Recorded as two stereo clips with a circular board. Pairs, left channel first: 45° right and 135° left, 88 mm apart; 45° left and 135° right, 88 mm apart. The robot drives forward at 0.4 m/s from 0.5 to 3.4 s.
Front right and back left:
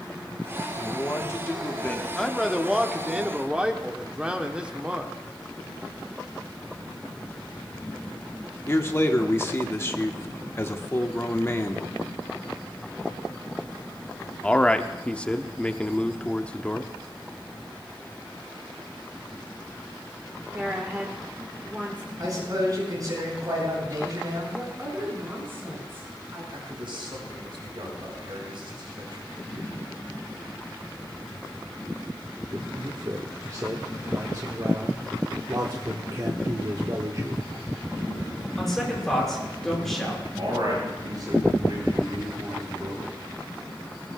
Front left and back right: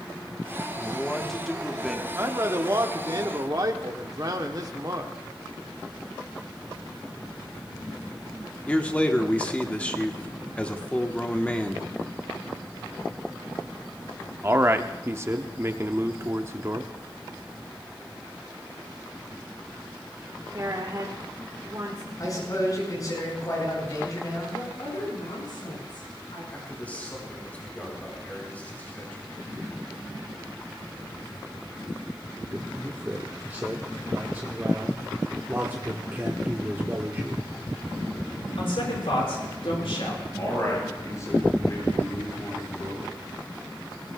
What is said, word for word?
Why did you group in? I'd rather walk at the end of a rifle than drown in this muck. Years later, we see this youth as a full-grown man. All right, he said, making a move towards the door. Kara had once. I suppose you consider him quite out of danger now? What utter nonsense. After this something was begun about Harry's suspension. Lots of people can't do as well as you. On second thoughts, don't shout. All right, he said, making a move towards the door.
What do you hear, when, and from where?
0.8 s a man speaking: 30° right, 1.5 m; by 2.0 s 60° right, 1.3 m
2.1 s a man speaking: 120° right, 1.0 m; by 5.2 s 150° right, 1.2 m
8.7 s a man speaking: 15° right, 1.3 m
14.4 s a man speaking: 110° right, 0.8 m
20.5 s a woman speaking: 160° right, 1.7 m
22.2 s a man speaking: 90° left, 8.5 m
24.5 s a woman speaking: 75° left, 7 m
26.5 s a man speaking: 115° left, 5 m
32.5 s a man speaking: 165° left, 1.1 m
38.6 s a man speaking: 40° left, 6.5 m
40.4 s a man speaking: 100° left, 8.5 m